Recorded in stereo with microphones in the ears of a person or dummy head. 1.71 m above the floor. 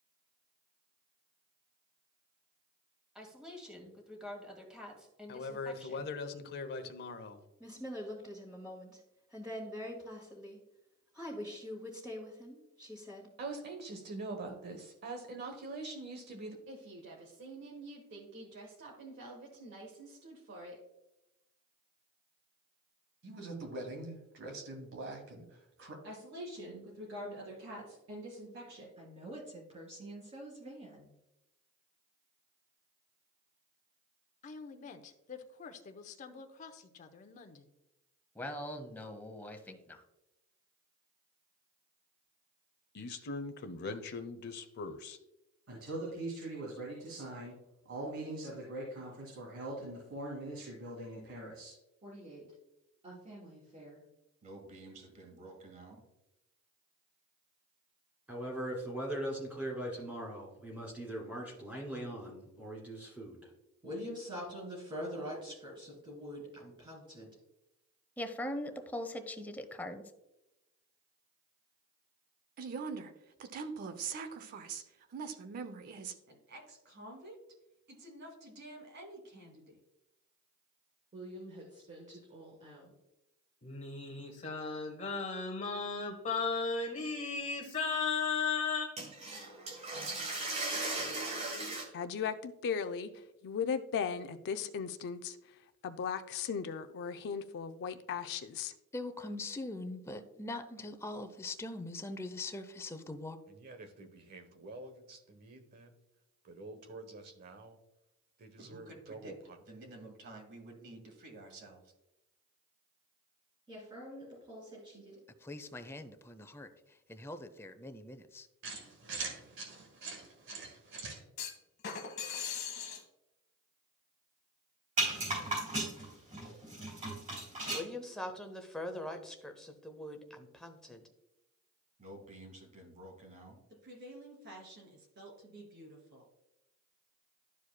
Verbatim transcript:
isolation with regard to other cats, and However, if the weather disinfection. doesn't clear by tomorrow, Miss Miller looked at him a moment, and then very placidly, "I wish you would stay with him," she said. I was anxious to know about this, as inoculation used to be the. If you'd ever seen him, you'd think he'd dressed up in velvet and nice and stood for it. He was at the wedding, dressed in black and cr- Isolation with regard to other cats, and disinfection. I know it, said Percy, and so's Van. I only meant that of course they will stumble across each other in London. Well, no, I think not. Eastern Convention dispersed. Until the peace treaty was ready to sign, all meetings of the Great Conference were held in the Foreign Ministry building in Paris. forty-eight. A family affair. No beams have been broken out. However, if the weather doesn't clear by tomorrow, we must either march blindly on or reduce food. William sat on the further outskirts of the wood and panted. He affirmed that the Poles had cheated at cards. And yonder, the Temple of Sacrifice, unless my memory is... An ex-convict? It's enough to damn any candidate. William had spent it all out. Ni sa ga ma pa ni sa. Had you acted fairly, you would have been, at this instance, a black cinder or a handful of white ashes. They will come soon, but not until all of this dome is under the surface of the water. And yet, if they behaved well against the Mede then, but ill towards us now, they deserve Who could predict punishment. The minimum time we would need to free ourselves? He affirmed that the Poles had cheated. I placed my hand upon the heart and held it there many minutes. William sat on the further outskirts of the wood and panted. No beams have been broken out. The prevailing fashion is felt to be beautiful.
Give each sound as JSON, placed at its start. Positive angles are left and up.
{"t": 3.1, "sound": "a woman speaking", "side_deg": -5, "distance_m": 1.8}
{"t": 5.3, "sound": "a man speaking", "side_deg": 60, "distance_m": 0.9}
{"t": 7.6, "sound": "a woman speaking", "side_deg": 0, "distance_m": 1.7}
{"t": 13.4, "sound": "a woman speaking", "side_deg": -50, "distance_m": 1.0}
{"t": 16.7, "sound": "a woman speaking", "side_deg": -65, "distance_m": 1.1}
{"t": 23.2, "sound": "a man speaking", "side_deg": -70, "distance_m": 2.0}
{"t": 26.0, "sound": "a woman speaking", "side_deg": -70, "distance_m": 4.0}
{"t": 29.0, "sound": "a woman speaking", "side_deg": -30, "distance_m": 3.0}
{"t": 34.4, "sound": "a woman speaking", "side_deg": 45, "distance_m": 0.8}
{"t": 38.4, "sound": "a man speaking", "side_deg": 10, "distance_m": 0.9}
{"t": 43.0, "sound": "a man speaking", "side_deg": 60, "distance_m": 0.6}
{"t": 45.7, "sound": "a man speaking", "side_deg": -65, "distance_m": 2.0}
{"t": 52.0, "sound": "a woman speaking", "side_deg": -30, "distance_m": 3.5}
{"t": 54.4, "sound": "a man speaking", "side_deg": -50, "distance_m": 1.7}
{"t": 58.3, "sound": "a man speaking", "side_deg": -5, "distance_m": 2.5}
{"t": 63.8, "sound": "a woman speaking", "side_deg": -20, "distance_m": 3.5}
{"t": 68.2, "sound": "a woman speaking", "side_deg": 10, "distance_m": 0.7}
{"t": 72.6, "sound": "a woman speaking", "side_deg": -45, "distance_m": 0.6}
{"t": 76.3, "sound": "a woman speaking", "side_deg": -55, "distance_m": 2.5}
{"t": 81.1, "sound": "a woman speaking", "side_deg": -30, "distance_m": 1.1}
{"t": 83.6, "sound": "singing", "side_deg": 45, "distance_m": 1.1}
{"t": 89.0, "sound": "a toilet flushing", "side_deg": -30, "distance_m": 1.4}
{"t": 91.9, "sound": "a woman speaking", "side_deg": 65, "distance_m": 0.5}
{"t": 98.9, "sound": "a woman speaking", "side_deg": 15, "distance_m": 0.6}
{"t": 103.5, "sound": "a man speaking", "side_deg": -50, "distance_m": 1.0}
{"t": 108.6, "sound": "a man speaking", "side_deg": -65, "distance_m": 2.0}
{"t": 113.7, "sound": "a woman speaking", "side_deg": -20, "distance_m": 3.5}
{"t": 115.3, "sound": "a man speaking", "side_deg": 10, "distance_m": 0.5}
{"t": 118.6, "sound": "a squeak", "side_deg": -60, "distance_m": 1.5}
{"t": 121.4, "sound": "a clunk", "side_deg": 60, "distance_m": 1.1}
{"t": 125.0, "sound": "a rattle", "side_deg": -35, "distance_m": 4.0}
{"t": 127.7, "sound": "a woman speaking", "side_deg": 10, "distance_m": 0.7}
{"t": 132.0, "sound": "a man speaking", "side_deg": -35, "distance_m": 1.9}
{"t": 133.7, "sound": "a woman speaking", "side_deg": -50, "distance_m": 2.5}